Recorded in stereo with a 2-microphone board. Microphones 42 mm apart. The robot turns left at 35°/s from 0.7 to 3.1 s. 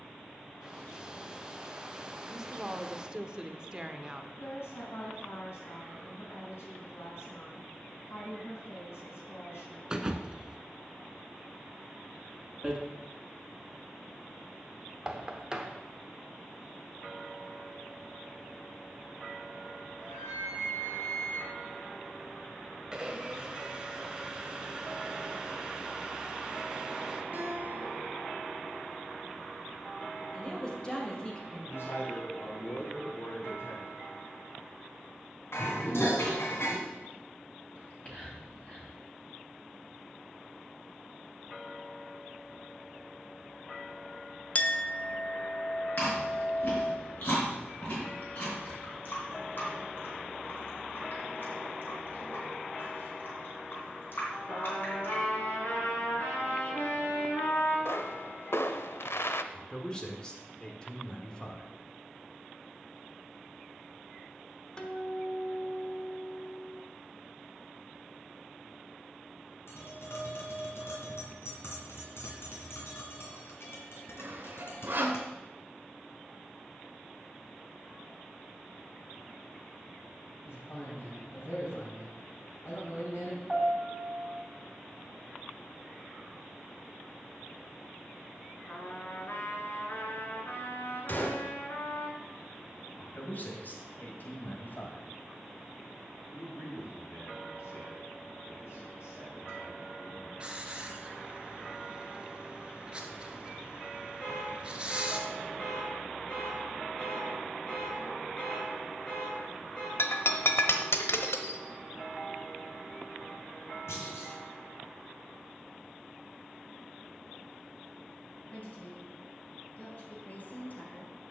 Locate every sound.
2.3 s a woman speaking: 15° right (ahead or behind), 0.7 m; by 4.3 s 20° right (ahead or behind), 0.7 m
4.4 s a woman speaking: 70° left (ahead or behind), 3.5 m
9.9 s a thud: 15° right (ahead or behind), 0.7 m
12.6 s hammering: 15° right (ahead or behind), 2 m
15.1 s knocking: 20° right (ahead or behind), 1.0 m
20.0 s a flute: 65° left (ahead or behind), 4 m
22.9 s a blender: 20° right (ahead or behind), 1.1 m
27.3 s a guitar: 40° right (ahead or behind), 1.2 m
30.3 s a woman speaking: 20° left (ahead or behind), 2.5 m
31.7 s a man speaking: 65° left (ahead or behind), 3.5 m
35.5 s dishes clattering: 75° left (ahead or behind), 2.5 m
37.8 s whispering: 30° left (ahead or behind), 2.5 m
44.5 s a clink: 35° left (ahead or behind), 0.5 m
46.0 s chewing: 45° left (ahead or behind), 5 m
48.8 s a running tap: 45° left (ahead or behind), 3 m
54.5 s a trumpet: 55° left (ahead or behind), 4 m
57.9 s a pop: 70° left (ahead or behind), 0.6 m
59.5 s a man speaking: 20° left (ahead or behind), 1.3 m
64.8 s a guitar: 20° left (ahead or behind), 1.1 m
69.7 s tapping: 65° left (ahead or behind), 2 m
74.2 s sawing: 50° right (ahead or behind), 1.5 m
80.5 s a man speaking: 75° left (ahead or behind), 4 m
83.5 s a piano: centre (ahead or behind), 3 m
88.7 s a trumpet: 70° left (ahead or behind), 1.4 m
91.1 s a gunshot: 45° left (ahead or behind), 1.1 m
93.0 s a man speaking: 45° left (ahead or behind), 2 m
96.3 s a man speaking: 65° left (ahead or behind), 4.5 m
100.4 s a hiss: 25° right (ahead or behind), 1.3 m
104.2 s an alarm: 25° left (ahead or behind), 4 m
110.0 s breaking glass: 70° left (ahead or behind), 0.9 m
113.9 s a clunk: 75° left (ahead or behind), 4 m
118.5 s a woman speaking: 40° left (ahead or behind), 3.5 m
120.2 s a woman speaking: 40° left (ahead or behind), 1.9 m